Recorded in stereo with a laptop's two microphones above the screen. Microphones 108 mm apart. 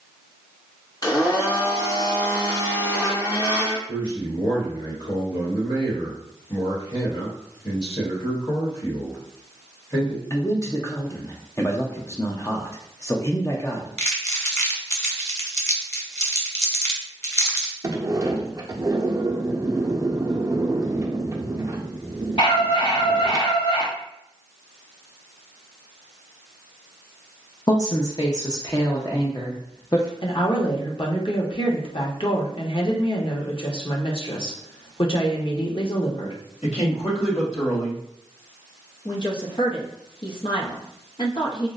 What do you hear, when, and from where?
1.0 s a blender: 35° left (ahead or behind), 1.0 m
3.9 s a man speaking: 45° left (ahead or behind), 1.2 m
10.3 s a man speaking: 25° left (ahead or behind), 0.6 m
14.0 s crumpling: 25° left (ahead or behind), 1.2 m
17.8 s a sliding door: 30° right (ahead or behind), 0.5 m
22.4 s a scream: 50° left (ahead or behind), 0.8 m
27.7 s a woman speaking: 35° left (ahead or behind), 0.7 m
30.2 s a woman speaking: 50° left (ahead or behind), 1.0 m
36.6 s a man speaking: 65° left (ahead or behind), 1.8 m
39.0 s a woman speaking: 50° left (ahead or behind), 0.6 m